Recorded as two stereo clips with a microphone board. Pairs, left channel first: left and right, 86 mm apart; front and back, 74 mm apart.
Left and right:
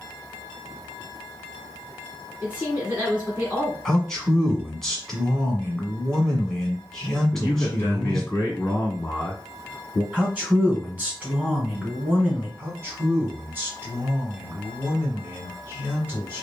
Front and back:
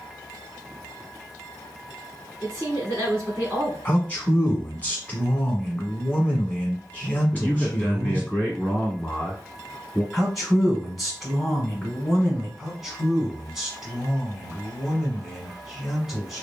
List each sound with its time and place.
2.4 s a woman speaking: 155° right, 1.9 m
3.9 s a man speaking: 15° left, 1.1 m
7.3 s a man speaking: 65° left, 1.2 m
10.1 s a man speaking: 95° right, 1.7 m
12.6 s a man speaking: 105° right, 1.3 m